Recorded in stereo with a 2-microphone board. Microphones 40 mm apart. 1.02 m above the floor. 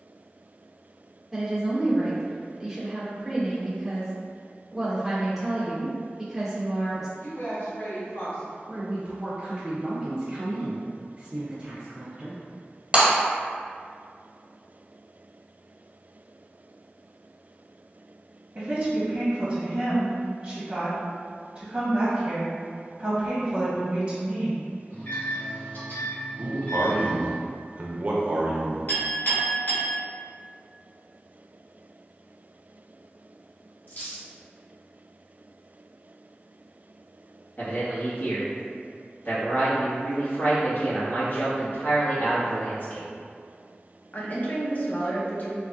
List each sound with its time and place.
1.3 s a woman speaking: centre (ahead or behind), 1.0 m
7.2 s a woman speaking: 80° left, 1.6 m
8.7 s a woman speaking: 40° right (ahead or behind), 1.4 m
12.9 s breaking glass: 25° right (ahead or behind), 1.5 m
18.6 s a woman speaking: 30° right (ahead or behind), 0.8 m
24.9 s a microwave: 65° left (ahead or behind), 1.9 m
26.4 s a man speaking: 35° right (ahead or behind), 0.5 m
28.9 s a clink: 55° left (ahead or behind), 1.3 m
33.9 s a dropped coin: 55° left (ahead or behind), 0.6 m
37.6 s a man speaking: 55° left (ahead or behind), 1.7 m
44.1 s a woman speaking: 45° left (ahead or behind), 0.6 m